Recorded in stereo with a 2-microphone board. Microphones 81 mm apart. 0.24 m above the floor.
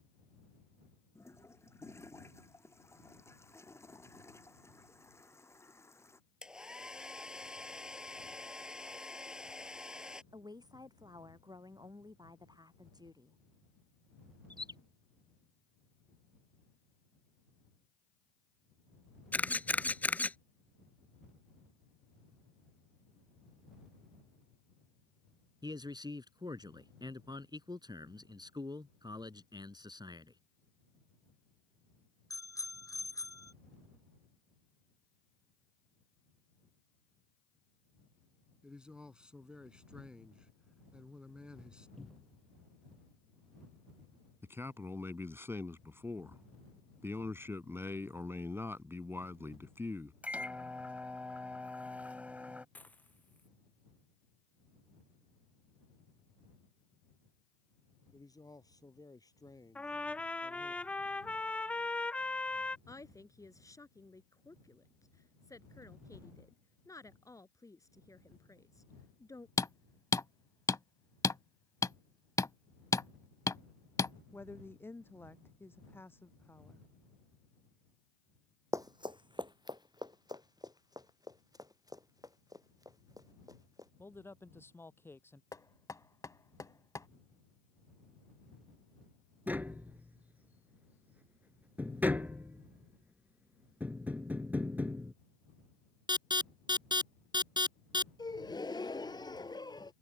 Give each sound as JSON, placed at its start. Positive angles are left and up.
{"t": 1.1, "sound": "a toilet flushing", "side_deg": 35}
{"t": 6.4, "sound": "a hair dryer", "side_deg": -10}
{"t": 10.3, "sound": "a woman speaking", "side_deg": -55}
{"t": 14.5, "sound": "a bird", "side_deg": -60}
{"t": 19.3, "sound": "a camera shutter", "side_deg": 20}
{"t": 25.6, "sound": "a man speaking", "side_deg": -60}
{"t": 32.3, "sound": "a bicycle bell", "side_deg": 45}
{"t": 38.6, "sound": "a man speaking", "side_deg": -10}
{"t": 42.0, "sound": "a cupboard door", "side_deg": 5}
{"t": 44.4, "sound": "a man speaking", "side_deg": -30}
{"t": 50.2, "sound": "a microwave", "side_deg": -15}
{"t": 52.8, "sound": "dishes clattering", "side_deg": 20}
{"t": 58.1, "sound": "a man speaking", "side_deg": 50}
{"t": 59.8, "sound": "a trumpet", "side_deg": 15}
{"t": 62.9, "sound": "a woman speaking", "side_deg": 45}
{"t": 69.6, "sound": "hammering", "side_deg": 45}
{"t": 74.3, "sound": "a woman speaking", "side_deg": 25}
{"t": 78.7, "sound": "running footsteps", "side_deg": -40}
{"t": 84.0, "sound": "a man speaking", "side_deg": 30}
{"t": 85.5, "sound": "knocking", "side_deg": 45}
{"t": 89.5, "sound": "tapping", "side_deg": -20}
{"t": 96.1, "sound": "an alarm", "side_deg": -65}
{"t": 98.2, "sound": "a gasp", "side_deg": 65}